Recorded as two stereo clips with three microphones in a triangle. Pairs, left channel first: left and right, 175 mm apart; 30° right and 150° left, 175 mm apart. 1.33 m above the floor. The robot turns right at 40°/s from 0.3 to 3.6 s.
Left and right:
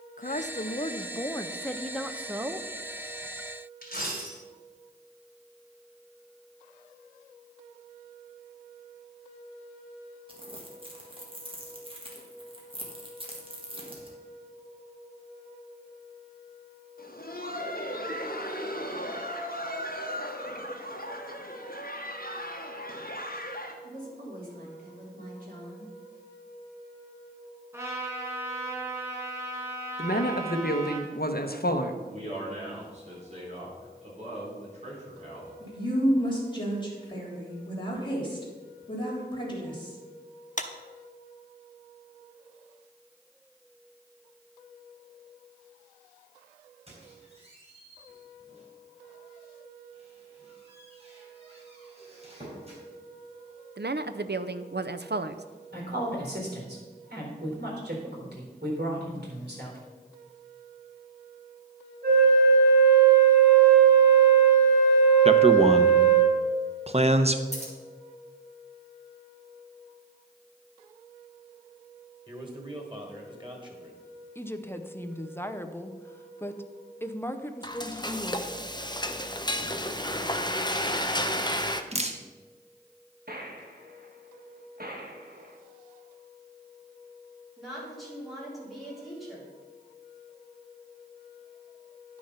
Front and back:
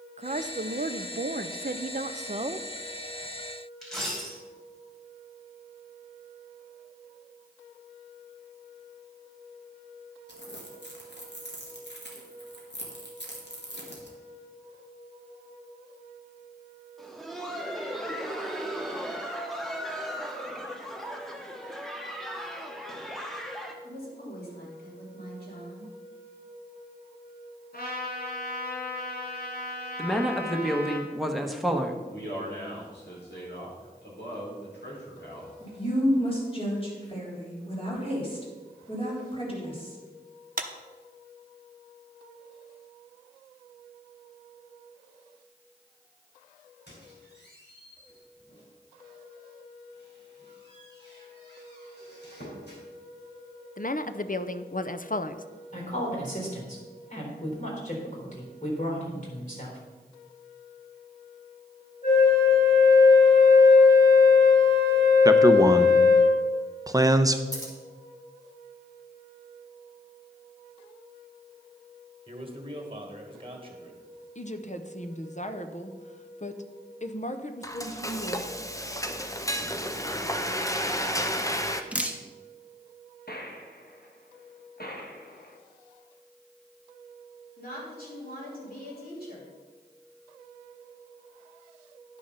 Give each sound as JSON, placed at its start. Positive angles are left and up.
{"t": 0.2, "sound": "a woman speaking", "azimuth_deg": 115, "distance_m": 0.5}
{"t": 3.8, "sound": "a dropped coin", "azimuth_deg": 60, "distance_m": 2.5}
{"t": 10.3, "sound": "crumpling", "azimuth_deg": -30, "distance_m": 1.9}
{"t": 17.0, "sound": "laughter", "azimuth_deg": 60, "distance_m": 1.5}
{"t": 23.8, "sound": "a woman speaking", "azimuth_deg": -55, "distance_m": 4.0}
{"t": 27.7, "sound": "a trumpet", "azimuth_deg": -15, "distance_m": 2.5}
{"t": 30.0, "sound": "a woman speaking", "azimuth_deg": 60, "distance_m": 1.0}
{"t": 32.0, "sound": "a man speaking", "azimuth_deg": -40, "distance_m": 4.5}
{"t": 35.6, "sound": "a woman speaking", "azimuth_deg": 25, "distance_m": 3.5}
{"t": 40.6, "sound": "a clap", "azimuth_deg": 125, "distance_m": 0.7}
{"t": 46.9, "sound": "a squeak", "azimuth_deg": -35, "distance_m": 4.0}
{"t": 53.8, "sound": "a woman speaking", "azimuth_deg": -70, "distance_m": 0.5}
{"t": 55.7, "sound": "a woman speaking", "azimuth_deg": -70, "distance_m": 4.0}
{"t": 62.0, "sound": "a flute", "azimuth_deg": -70, "distance_m": 4.5}
{"t": 65.2, "sound": "a man speaking", "azimuth_deg": -140, "distance_m": 0.7}
{"t": 67.5, "sound": "scissors", "azimuth_deg": 40, "distance_m": 2.0}
{"t": 72.3, "sound": "a man speaking", "azimuth_deg": -150, "distance_m": 1.7}
{"t": 74.3, "sound": "a woman speaking", "azimuth_deg": 15, "distance_m": 0.7}
{"t": 77.6, "sound": "frying", "azimuth_deg": 35, "distance_m": 0.6}
{"t": 81.9, "sound": "dripping", "azimuth_deg": -130, "distance_m": 0.9}
{"t": 83.3, "sound": "a gunshot", "azimuth_deg": -60, "distance_m": 1.3}
{"t": 87.6, "sound": "a woman speaking", "azimuth_deg": 0, "distance_m": 4.0}